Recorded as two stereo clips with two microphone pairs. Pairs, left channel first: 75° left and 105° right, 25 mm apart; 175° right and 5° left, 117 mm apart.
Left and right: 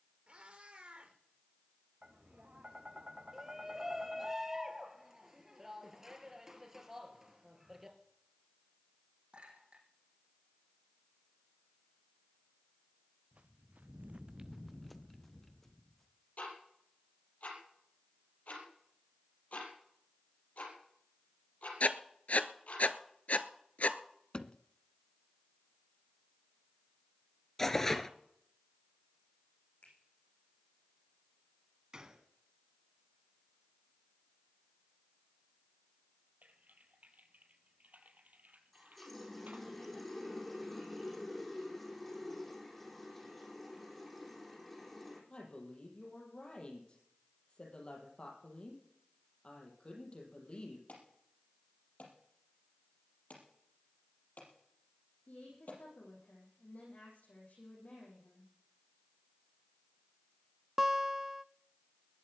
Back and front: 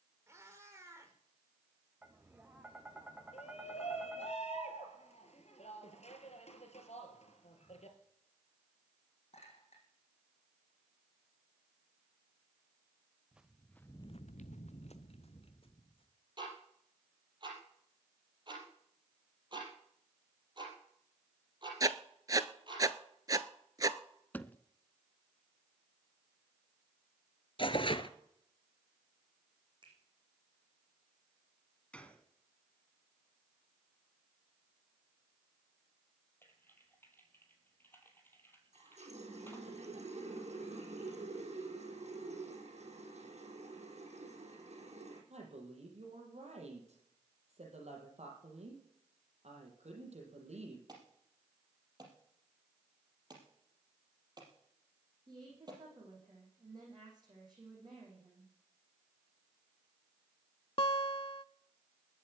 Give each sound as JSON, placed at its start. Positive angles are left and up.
{"t": 0.3, "sound": "a cat meowing", "azimuth_deg": -65, "distance_m": 5.0}
{"t": 2.0, "sound": "tapping", "azimuth_deg": -75, "distance_m": 2.5}
{"t": 3.3, "sound": "a shout", "azimuth_deg": 175, "distance_m": 3.0}
{"t": 9.3, "sound": "a clink", "azimuth_deg": -155, "distance_m": 4.5}
{"t": 13.3, "sound": "footsteps", "azimuth_deg": -75, "distance_m": 1.3}
{"t": 16.4, "sound": "ticking", "azimuth_deg": 50, "distance_m": 4.5}
{"t": 21.8, "sound": "writing", "azimuth_deg": 60, "distance_m": 0.8}
{"t": 24.3, "sound": "a thud", "azimuth_deg": 110, "distance_m": 0.5}
{"t": 27.6, "sound": "tearing paper", "azimuth_deg": 145, "distance_m": 0.9}
{"t": 29.8, "sound": "a finger snap", "azimuth_deg": 50, "distance_m": 7.0}
{"t": 31.9, "sound": "a gunshot", "azimuth_deg": -105, "distance_m": 1.3}
{"t": 36.4, "sound": "typing on a keyboard", "azimuth_deg": -105, "distance_m": 2.5}
{"t": 38.7, "sound": "a running tap", "azimuth_deg": -10, "distance_m": 4.5}
{"t": 45.3, "sound": "a woman speaking", "azimuth_deg": 25, "distance_m": 5.5}
{"t": 50.9, "sound": "an alarm", "azimuth_deg": 55, "distance_m": 5.0}
{"t": 55.3, "sound": "a woman speaking", "azimuth_deg": 55, "distance_m": 9.5}
{"t": 60.8, "sound": "a guitar", "azimuth_deg": 175, "distance_m": 0.6}